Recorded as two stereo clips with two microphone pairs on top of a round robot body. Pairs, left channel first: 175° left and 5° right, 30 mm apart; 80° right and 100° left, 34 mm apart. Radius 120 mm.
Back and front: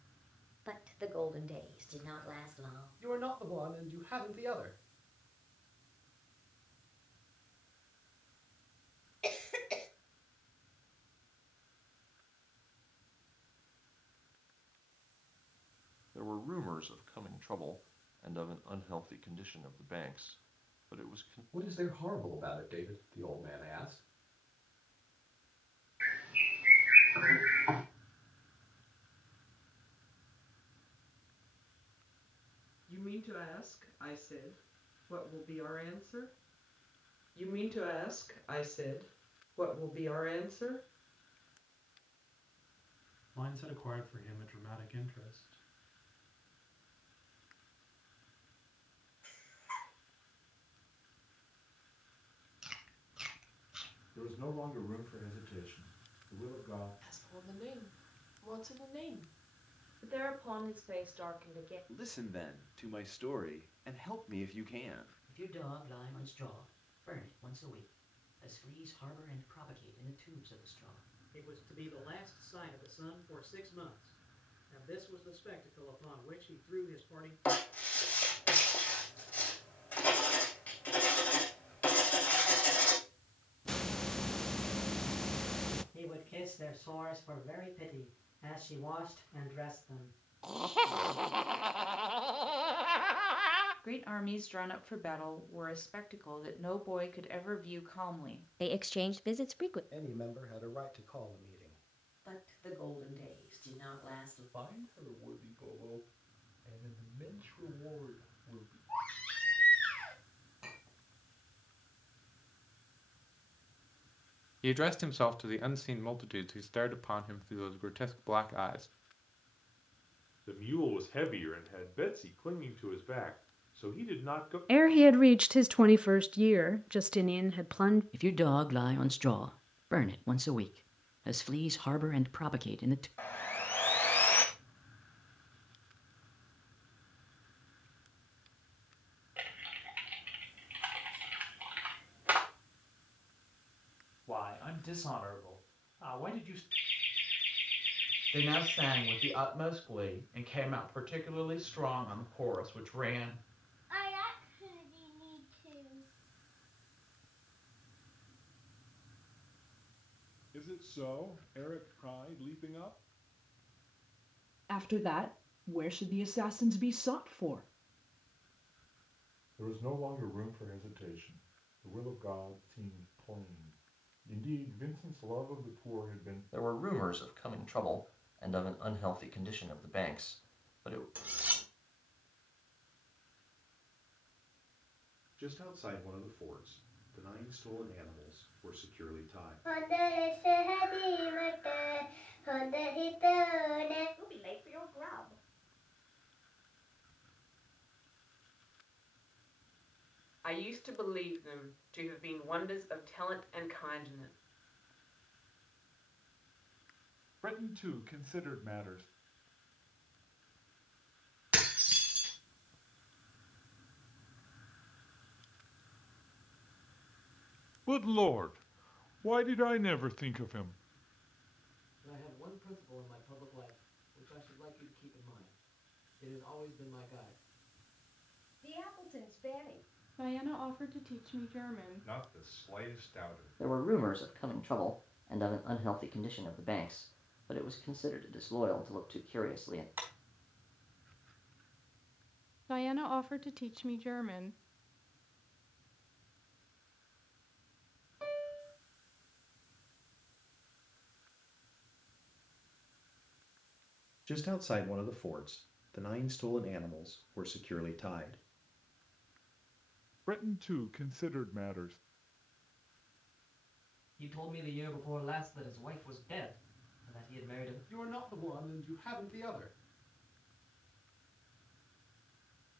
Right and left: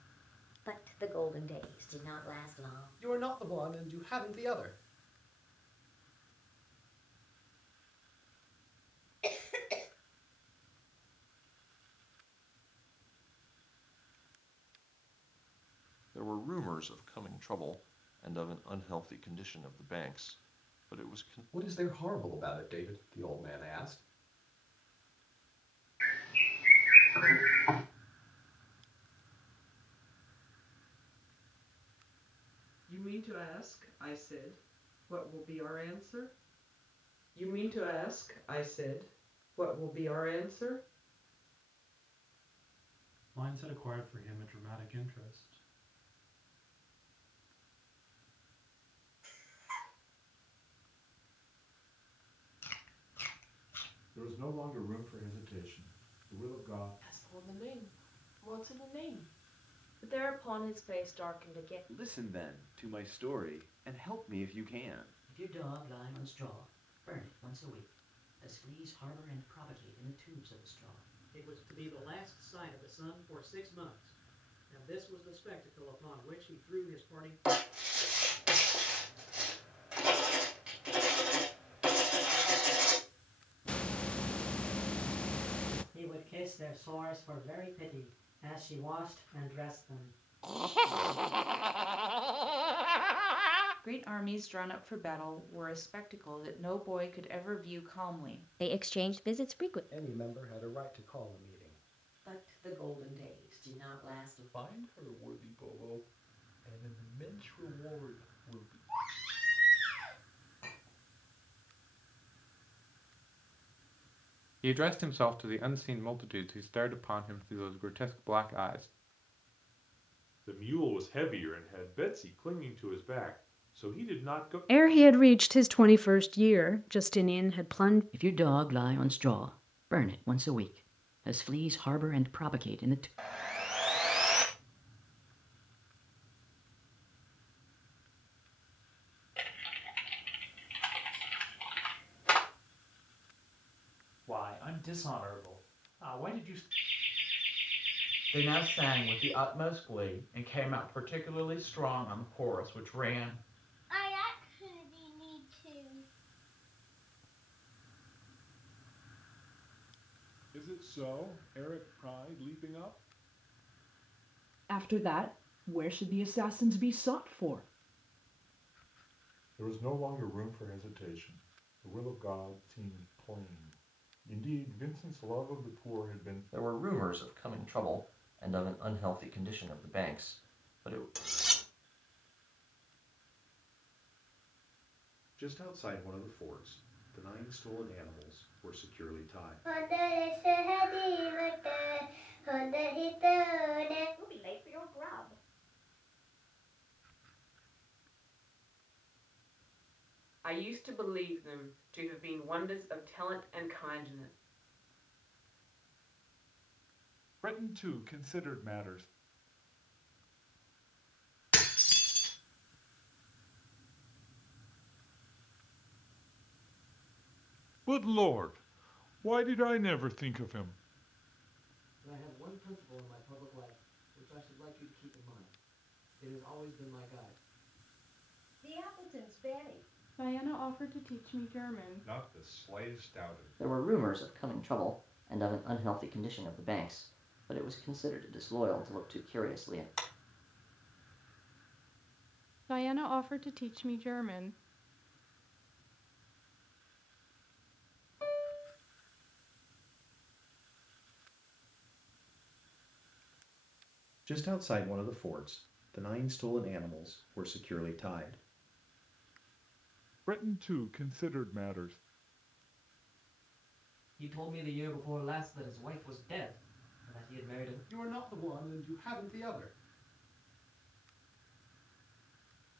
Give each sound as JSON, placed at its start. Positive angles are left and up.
{"t": 0.7, "sound": "a woman speaking", "azimuth_deg": -65, "distance_m": 1.4}
{"t": 3.0, "sound": "a man speaking", "azimuth_deg": 5, "distance_m": 2.0}
{"t": 9.2, "sound": "a cough", "azimuth_deg": -140, "distance_m": 2.5}
{"t": 16.1, "sound": "a man speaking", "azimuth_deg": -15, "distance_m": 1.1}
{"t": 21.5, "sound": "a man speaking", "azimuth_deg": -5, "distance_m": 3.0}
{"t": 26.0, "sound": "a bird", "azimuth_deg": -40, "distance_m": 3.0}
{"t": 32.9, "sound": "a woman speaking", "azimuth_deg": 175, "distance_m": 6.5}
{"t": 37.4, "sound": "a woman speaking", "azimuth_deg": -135, "distance_m": 2.5}
{"t": 43.4, "sound": "a man speaking", "azimuth_deg": 140, "distance_m": 4.5}
{"t": 49.2, "sound": "breathing", "azimuth_deg": 175, "distance_m": 5.5}
{"t": 52.6, "sound": "chewing", "azimuth_deg": -75, "distance_m": 0.6}
{"t": 54.1, "sound": "a man speaking", "azimuth_deg": 180, "distance_m": 5.5}
{"t": 57.0, "sound": "a woman speaking", "azimuth_deg": -120, "distance_m": 3.0}
{"t": 60.0, "sound": "a woman speaking", "azimuth_deg": -45, "distance_m": 2.5}
{"t": 61.9, "sound": "a man speaking", "azimuth_deg": 100, "distance_m": 1.5}
{"t": 65.3, "sound": "a man speaking", "azimuth_deg": -175, "distance_m": 6.5}
{"t": 71.3, "sound": "a man speaking", "azimuth_deg": -175, "distance_m": 7.5}
{"t": 77.5, "sound": "writing", "azimuth_deg": 165, "distance_m": 7.0}
{"t": 83.7, "sound": "a hiss", "azimuth_deg": -130, "distance_m": 0.6}
{"t": 85.9, "sound": "a man speaking", "azimuth_deg": 170, "distance_m": 5.5}
{"t": 90.4, "sound": "laughter", "azimuth_deg": 65, "distance_m": 1.0}
{"t": 93.8, "sound": "a woman speaking", "azimuth_deg": -160, "distance_m": 1.7}
{"t": 98.6, "sound": "a woman speaking", "azimuth_deg": -135, "distance_m": 0.7}
{"t": 99.9, "sound": "a man speaking", "azimuth_deg": -125, "distance_m": 2.5}
{"t": 102.2, "sound": "a woman speaking", "azimuth_deg": 165, "distance_m": 7.0}
{"t": 104.5, "sound": "a man speaking", "azimuth_deg": -15, "distance_m": 3.5}
{"t": 108.9, "sound": "a baby crying", "azimuth_deg": 180, "distance_m": 6.0}
{"t": 110.6, "sound": "a clink", "azimuth_deg": -85, "distance_m": 3.0}
{"t": 114.6, "sound": "a man speaking", "azimuth_deg": 110, "distance_m": 1.0}
{"t": 120.5, "sound": "a man speaking", "azimuth_deg": 180, "distance_m": 1.7}
{"t": 124.7, "sound": "a woman speaking", "azimuth_deg": -15, "distance_m": 0.6}
{"t": 128.1, "sound": "a man speaking", "azimuth_deg": 105, "distance_m": 0.8}
{"t": 133.2, "sound": "sawing", "azimuth_deg": 180, "distance_m": 0.7}
{"t": 139.4, "sound": "typing on a keyboard", "azimuth_deg": -30, "distance_m": 1.8}
{"t": 144.3, "sound": "a man speaking", "azimuth_deg": -155, "distance_m": 3.5}
{"t": 146.7, "sound": "laughter", "azimuth_deg": 165, "distance_m": 4.5}
{"t": 148.3, "sound": "a woman speaking", "azimuth_deg": -70, "distance_m": 3.0}
{"t": 153.9, "sound": "a child speaking", "azimuth_deg": 20, "distance_m": 1.3}
{"t": 160.5, "sound": "a man speaking", "azimuth_deg": 170, "distance_m": 1.5}
{"t": 164.7, "sound": "a woman speaking", "azimuth_deg": 60, "distance_m": 1.0}
{"t": 169.6, "sound": "a man speaking", "azimuth_deg": -10, "distance_m": 3.0}
{"t": 176.5, "sound": "a man speaking", "azimuth_deg": 130, "distance_m": 2.5}
{"t": 181.2, "sound": "cutlery clinking", "azimuth_deg": 15, "distance_m": 1.7}
{"t": 185.4, "sound": "a man speaking", "azimuth_deg": -35, "distance_m": 2.5}
{"t": 189.7, "sound": "singing", "azimuth_deg": 165, "distance_m": 4.0}
{"t": 194.2, "sound": "a woman speaking", "azimuth_deg": -125, "distance_m": 2.5}
{"t": 200.4, "sound": "a woman speaking", "azimuth_deg": 135, "distance_m": 3.0}
{"t": 207.4, "sound": "a man speaking", "azimuth_deg": 35, "distance_m": 1.7}
{"t": 211.5, "sound": "dishes clattering", "azimuth_deg": -50, "distance_m": 3.0}
{"t": 217.9, "sound": "a man speaking", "azimuth_deg": -165, "distance_m": 0.8}
{"t": 222.0, "sound": "a man speaking", "azimuth_deg": 155, "distance_m": 6.0}
{"t": 228.6, "sound": "a woman speaking", "azimuth_deg": 165, "distance_m": 5.5}
{"t": 230.2, "sound": "a woman speaking", "azimuth_deg": -85, "distance_m": 1.5}
{"t": 232.0, "sound": "a man speaking", "azimuth_deg": 175, "distance_m": 5.0}
{"t": 233.6, "sound": "a man speaking", "azimuth_deg": 180, "distance_m": 1.3}
{"t": 240.0, "sound": "a clap", "azimuth_deg": -20, "distance_m": 3.5}
{"t": 242.7, "sound": "a woman speaking", "azimuth_deg": 65, "distance_m": 0.9}
{"t": 248.2, "sound": "a piano", "azimuth_deg": -75, "distance_m": 0.8}
{"t": 254.3, "sound": "a man speaking", "azimuth_deg": 150, "distance_m": 1.4}
{"t": 260.3, "sound": "a man speaking", "azimuth_deg": 75, "distance_m": 0.7}
{"t": 264.2, "sound": "a man speaking", "azimuth_deg": -170, "distance_m": 6.0}
{"t": 267.9, "sound": "a man speaking", "azimuth_deg": -150, "distance_m": 4.5}